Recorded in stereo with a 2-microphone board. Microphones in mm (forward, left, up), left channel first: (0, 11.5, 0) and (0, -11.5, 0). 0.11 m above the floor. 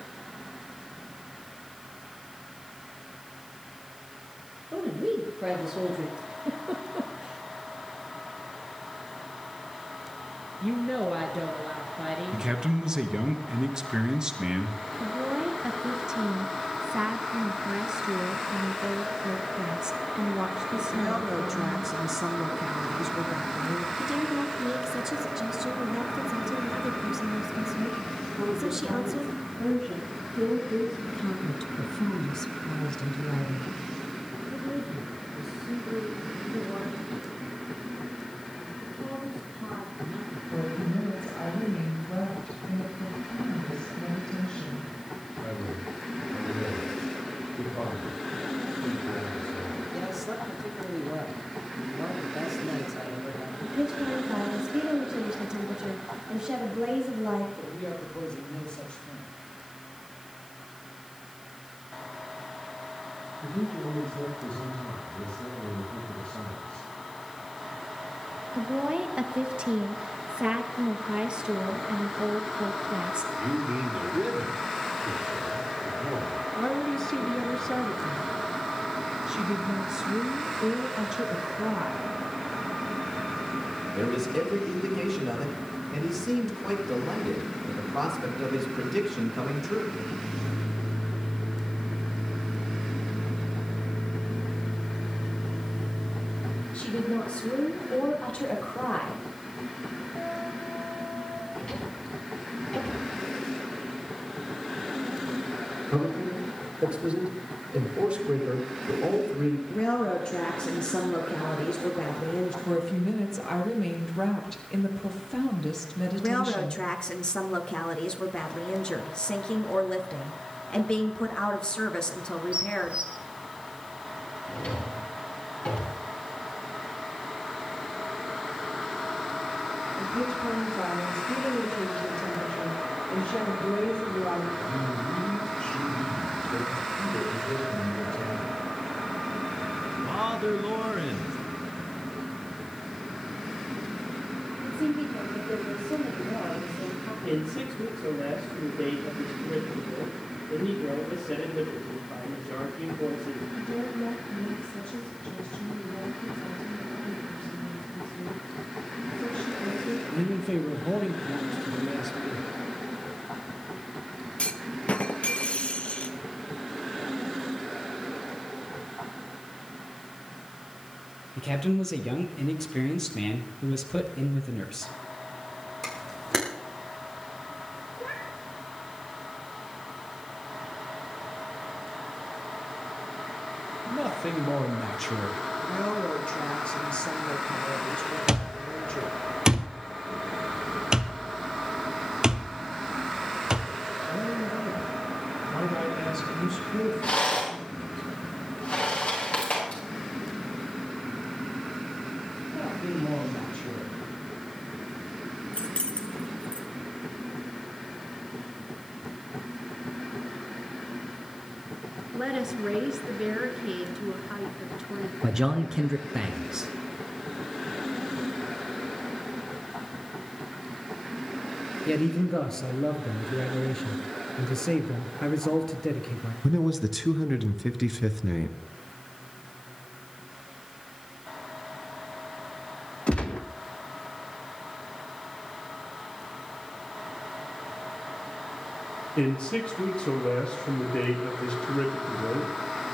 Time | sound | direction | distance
4.7 | a woman speaking | 10° right (ahead or behind) | 4.5 m
6.2 | a giggle | 45° right (ahead or behind) | 6.5 m
10.6 | a woman speaking | centre (ahead or behind) | 1.5 m
12.3 | a man speaking | 35° right (ahead or behind) | 2 m
15.0 | a woman speaking | 35° right (ahead or behind) | 1.5 m
20.9 | a woman speaking | 10° right (ahead or behind) | 1.6 m
24.0 | a woman speaking | 25° right (ahead or behind) | 1.5 m
28.4 | a woman speaking | 5° right (ahead or behind) | 7.5 m
31.1 | a woman speaking | 25° left (ahead or behind) | 1.8 m
34.4 | a man speaking | 5° right (ahead or behind) | 2 m
40.5 | a woman speaking | 45° left (ahead or behind) | 6.5 m
45.4 | a man speaking | 80° left | 6.5 m
49.9 | a man speaking | 5° right (ahead or behind) | 4 m
53.6 | a woman speaking | 35° right (ahead or behind) | 5.5 m
57.6 | a man speaking | 60° left (ahead or behind) | 8 m
63.4 | a man speaking | 65° left (ahead or behind) | 4.5 m
68.5 | a woman speaking | 55° right (ahead or behind) | 2 m
73.4 | a man speaking | 55° right (ahead or behind) | 3 m
76.6 | a woman speaking | 20° left (ahead or behind) | 1.6 m
79.3 | a woman speaking | 30° right (ahead or behind) | 1.7 m
83.9 | a man speaking | 5° left (ahead or behind) | 5.5 m
89.9 | a microwave | 60° left (ahead or behind) | 3 m
96.7 | a woman speaking | 65° left (ahead or behind) | 4 m
100.1 | a flute | 70° left (ahead or behind) | 6.5 m
101.5 | a drawer | 35° left (ahead or behind) | 8.5 m
105.9 | a man speaking | 60° right (ahead or behind) | 5 m
109.7 | a woman speaking | 50° left (ahead or behind) | 2.0 m
112.7 | a woman speaking | 15° left (ahead or behind) | 3.5 m
116.2 | a woman speaking | 35° left (ahead or behind) | 1.8 m
122.5 | dishes clattering | 65° right (ahead or behind) | 2 m
124.5 | a drawer | 70° left (ahead or behind) | 5 m
130.0 | a woman speaking | 55° left (ahead or behind) | 8 m
134.6 | a man speaking | 50° left (ahead or behind) | 6.5 m
140.0 | a man speaking | 25° right (ahead or behind) | 1.3 m
144.6 | a woman speaking | 45° left (ahead or behind) | 9 m
147.2 | a man speaking | 20° left (ahead or behind) | 7.5 m
153.5 | a woman speaking | 70° left (ahead or behind) | 8 m
160.1 | a man speaking | 10° left (ahead or behind) | 1.9 m
164.4 | a clunk | 60° left (ahead or behind) | 0.8 m
171.4 | a man speaking | 20° left (ahead or behind) | 2.5 m
175.8 | a camera shutter | 15° left (ahead or behind) | 4 m
178.0 | a cat meowing | 65° left (ahead or behind) | 1.8 m
183.9 | a man speaking | 10° left (ahead or behind) | 2.5 m
185.6 | a woman speaking | 50° left (ahead or behind) | 1.8 m
188.3 | an alarm clock | 35° right (ahead or behind) | 1.0 m
194.1 | a man speaking | 20° left (ahead or behind) | 6 m
197.0 | a rattle | 80° left | 6.5 m
202.4 | a man speaking | 60° left (ahead or behind) | 9 m
205.5 | keys jangling | 60° left (ahead or behind) | 1.8 m
212.1 | a woman speaking | 25° right (ahead or behind) | 1.5 m
215.2 | a man speaking | 25° right (ahead or behind) | 1.2 m
221.9 | a man speaking | 20° left (ahead or behind) | 1.8 m
226.4 | a man speaking | 10° right (ahead or behind) | 1.2 m
233.1 | a gunshot | 60° left (ahead or behind) | 1.3 m
239.2 | a man speaking | 55° left (ahead or behind) | 4 m